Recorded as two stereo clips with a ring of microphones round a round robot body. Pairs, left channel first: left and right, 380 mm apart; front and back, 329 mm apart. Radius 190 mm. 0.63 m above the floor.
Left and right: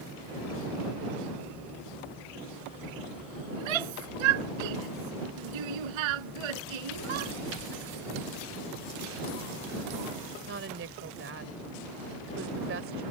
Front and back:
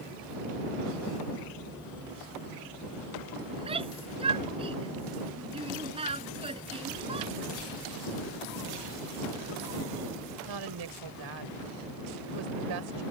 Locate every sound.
3.5 s a shout: 105° right
10.5 s a woman speaking: 150° right